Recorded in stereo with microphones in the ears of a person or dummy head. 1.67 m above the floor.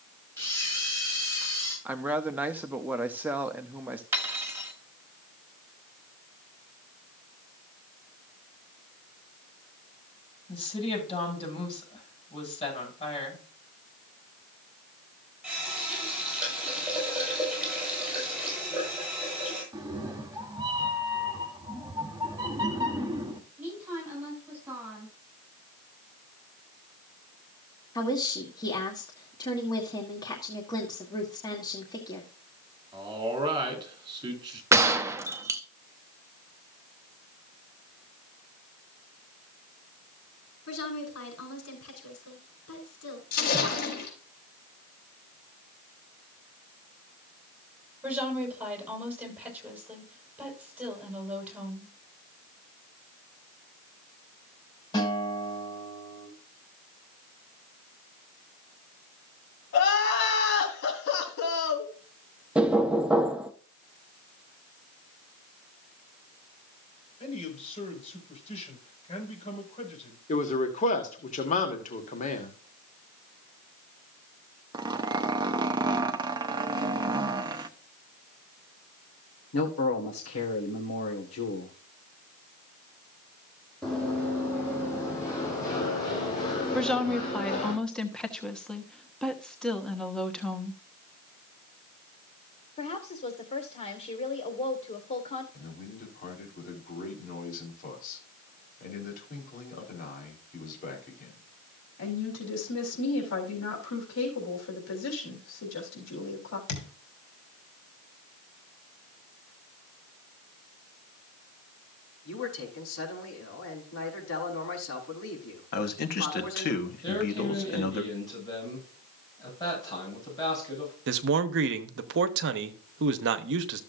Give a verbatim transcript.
I'm rather nice about what I sell and whom I... The city of Dom de Musa was set on fire. Meantime, a month was gone. How is she? He asked, turning with him and catching a glimpse of Ruth's vanishing figure. All right, suit you. Rajan replied almost impetuously, but still. Rajan replied almost impetuously, but still in a low tone. Any absurd superstition can become accredited. It was a request which amounted to a command. No earl must carry a memorial jewel. Rajan replied almost impetuously, but still in a low tone. Perhaps this was the first time she really awoke to a full con- And the wind departed with a great noise and fuss, and in the twinkling of an eye he was back again. And you to dismiss me if I do not prove capable for the position, suggested Julia Cloud. You were taken suddenly ill, and neither Della nor myself would leave you. I was interested, too, in beetles and other... There came an Indian to them at that time with a basket of... This warm greeting, the poor tunny, who was not used to...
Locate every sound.
0.4 s a camera shutter: 20° left (ahead or behind), 7 m
1.9 s a woman speaking: 10° right (ahead or behind), 0.7 m
4.1 s cutlery clinking: 15° right (ahead or behind), 2.0 m
10.5 s a woman speaking: 35° left (ahead or behind), 8.5 m
15.4 s a running tap: centre (ahead or behind), 7 m
19.7 s a cat meowing: 15° right (ahead or behind), 1.7 m
23.6 s a woman speaking: 5° right (ahead or behind), 8 m
27.9 s a woman speaking: 15° left (ahead or behind), 1.6 m
32.9 s a man speaking: 20° right (ahead or behind), 3.5 m
34.7 s a gunshot: 20° right (ahead or behind), 0.8 m
40.7 s a woman speaking: 80° left, 6 m
43.3 s a splash: 60° left (ahead or behind), 4.5 m
48.0 s a woman speaking: 5° right (ahead or behind), 5.5 m
54.9 s a guitar: 30° left (ahead or behind), 6.5 m
59.7 s crying: 60° left (ahead or behind), 2.5 m
62.5 s knocking: centre (ahead or behind), 1.1 m
67.2 s a man speaking: 40° left (ahead or behind), 6 m
70.3 s a man speaking: 30° left (ahead or behind), 1.7 m
74.7 s a zipper: 25° right (ahead or behind), 0.8 m
79.5 s a man speaking: 65° left (ahead or behind), 1.7 m
83.8 s running footsteps: 10° left (ahead or behind), 5 m; by 87.7 s 35° left (ahead or behind), 6 m
86.7 s a woman speaking: 5° right (ahead or behind), 1.2 m
92.8 s a woman speaking: 35° left (ahead or behind), 2.0 m
95.5 s a man speaking: 55° left (ahead or behind), 4 m
102.0 s a woman speaking: 75° left (ahead or behind), 4 m
106.7 s a thud: 55° left (ahead or behind), 3 m
112.2 s a man speaking: 80° left, 4 m
115.7 s a man speaking: 45° left (ahead or behind), 1.4 m
117.0 s a man speaking: 30° left (ahead or behind), 8 m
121.1 s a man speaking: 65° right (ahead or behind), 1.0 m